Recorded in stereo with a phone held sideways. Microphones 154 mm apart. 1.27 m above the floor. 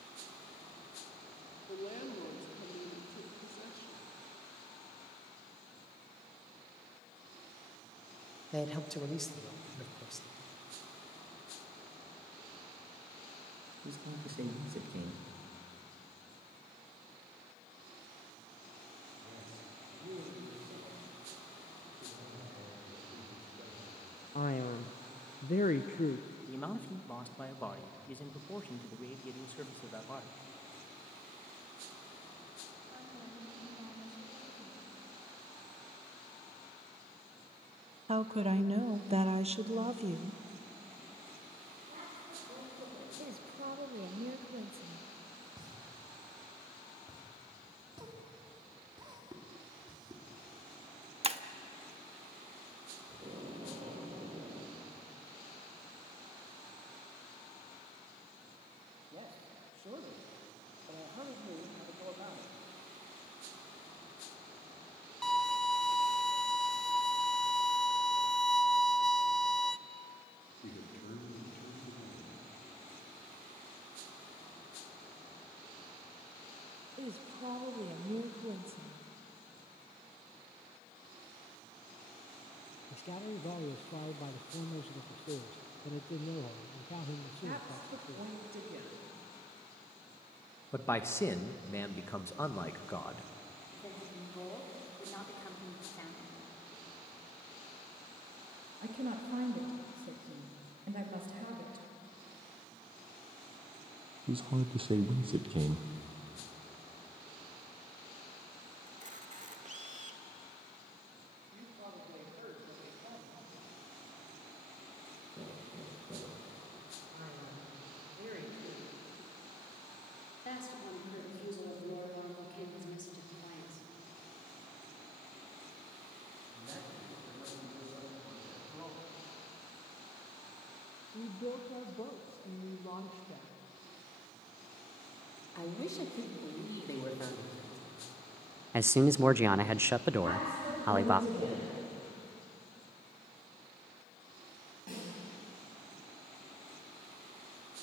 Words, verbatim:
The landlords come in and take possession. They had helped to release the will, and of course they did. Who's going to say music game? I am very true. The amount of heat lost by a body is in proportion to the radiating surface of that body. How could I know that I should love you? It is probably a mere coincidence. Yes, surely. But I hurriedly have to go about it. It is probably a mere coincidence. The scattering body was swallowed by the foremost of the pursuers, but it did no harm, and found him the soon across the field. But by sin, man becomes unlike God. Then his goal did not become him to sound him. I cannot find it, said he, and I must have it. Who's going to say whence it came? We built our boats and we launched them. I wish I could believe they were found. As soon as Morgiana had shut the door, Alibaba.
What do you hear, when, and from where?
1.7 s a woman speaking: 50° left (ahead or behind), 2.5 m; by 4.0 s 85° left, 2 m
8.5 s a man speaking: 5° left (ahead or behind), 1.5 m
13.8 s a man speaking: 80° right, 2.0 m
19.2 s a man speaking: 85° right, 4.5 m
24.4 s a man speaking: 60° left (ahead or behind), 0.6 m
26.5 s a man speaking: 10° left (ahead or behind), 1.5 m
32.9 s a woman speaking: 30° right (ahead or behind), 6 m
38.1 s a woman speaking: 45° right (ahead or behind), 0.9 m
41.9 s a woman speaking: 60° right (ahead or behind), 5.5 m
43.2 s a woman speaking: 75° right (ahead or behind), 1.2 m
45.6 s a pop: 30° right (ahead or behind), 3 m
51.2 s breaking glass: 40° right (ahead or behind), 0.8 m
53.1 s tape being pulled: 40° right (ahead or behind), 4.5 m
59.1 s a man speaking: 35° right (ahead or behind), 2.5 m
65.2 s a violin: 5° left (ahead or behind), 0.5 m
70.6 s a man speaking: 80° left, 3 m
77.0 s a woman speaking: 40° right (ahead or behind), 1.4 m
82.9 s a man speaking: 45° left (ahead or behind), 0.7 m
87.4 s a woman speaking: 85° right, 2.5 m
90.7 s a man speaking: 15° left (ahead or behind), 1.0 m
93.7 s a woman speaking: 15° left (ahead or behind), 3 m
98.8 s a woman speaking: 65° right (ahead or behind), 2 m
104.3 s a man speaking: 35° right (ahead or behind), 0.7 m
108.9 s a camera shutter: 50° right (ahead or behind), 1.6 m
111.5 s a woman speaking: 60° right (ahead or behind), 4 m
115.4 s knocking: 5° left (ahead or behind), 10 m
117.1 s a man speaking: 80° right, 5 m
120.5 s a woman speaking: 60° left (ahead or behind), 3.5 m
126.5 s a man speaking: 10° left (ahead or behind), 8 m
131.1 s a woman speaking: 40° left (ahead or behind), 1.3 m
135.6 s a man speaking: 20° left (ahead or behind), 2.5 m
138.7 s a man speaking: 15° right (ahead or behind), 0.5 m
140.2 s a woman speaking: 40° right (ahead or behind), 8.5 m
144.9 s a snare drum: 65° left (ahead or behind), 8.5 m